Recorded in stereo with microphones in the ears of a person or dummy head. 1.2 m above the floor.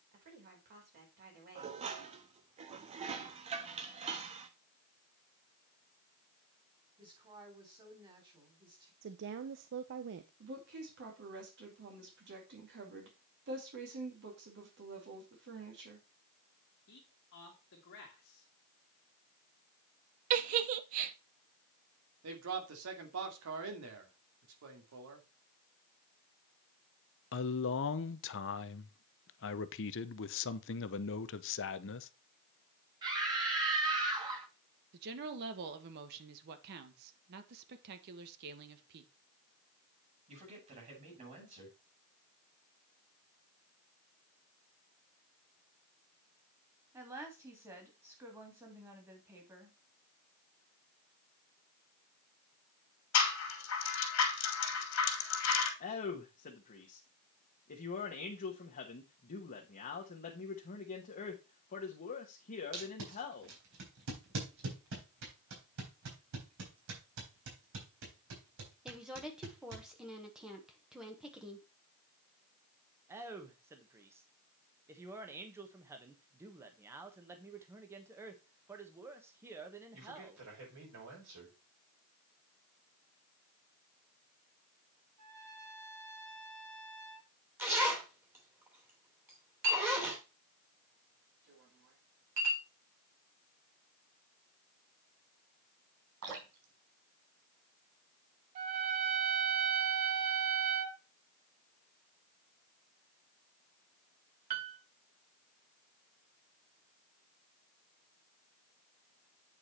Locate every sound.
0.1 s a woman speaking: 50° right (ahead or behind), 4 m
1.6 s dishes clattering: 35° right (ahead or behind), 1.1 m
7.0 s a woman speaking: 25° right (ahead or behind), 3.5 m
9.0 s a woman speaking: 60° right (ahead or behind), 0.6 m
10.4 s a woman speaking: 60° right (ahead or behind), 2.5 m
16.9 s a man speaking: 60° left (ahead or behind), 1.9 m
20.3 s a giggle: 45° right (ahead or behind), 0.7 m
22.2 s a man speaking: 75° right (ahead or behind), 2.5 m
27.3 s a man speaking: 60° left (ahead or behind), 0.7 m
33.0 s a scream: 25° right (ahead or behind), 2.5 m
34.9 s a woman speaking: 50° right (ahead or behind), 1.3 m
40.3 s a man speaking: 45° right (ahead or behind), 6 m
46.9 s a woman speaking: 20° right (ahead or behind), 3 m
53.1 s a rattle: 70° left (ahead or behind), 2.5 m
55.8 s a man speaking: 40° left (ahead or behind), 1.2 m
62.7 s tape being pulled: 70° right (ahead or behind), 3.5 m
68.8 s a woman speaking: 5° right (ahead or behind), 1.3 m
73.1 s a man speaking: 15° right (ahead or behind), 1.3 m
79.9 s a man speaking: 70° right (ahead or behind), 6.5 m
85.2 s a trumpet: 85° right, 5 m
87.6 s a zipper: 15° right (ahead or behind), 2.5 m
89.6 s a clink: 65° right (ahead or behind), 3.5 m
96.2 s dripping: 80° right, 4.5 m
98.5 s a trumpet: 45° right (ahead or behind), 1.2 m
104.5 s a piano: 50° right (ahead or behind), 1.4 m